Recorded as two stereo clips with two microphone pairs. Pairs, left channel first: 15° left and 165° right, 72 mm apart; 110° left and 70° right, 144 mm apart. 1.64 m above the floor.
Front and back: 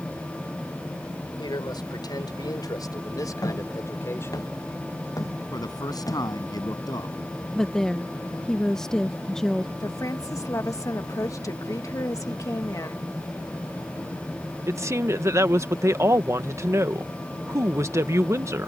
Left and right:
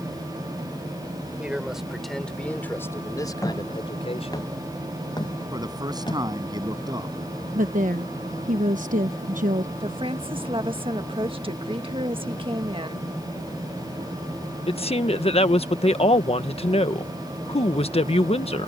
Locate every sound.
1.4 s a man speaking: 15° left; by 4.4 s 70° left
3.4 s footsteps: 45° left; by 6.2 s 55° left
5.5 s a man speaking: 5° right
7.5 s a woman speaking: 65° right
9.8 s a woman speaking: 20° right
14.7 s a woman speaking: 155° left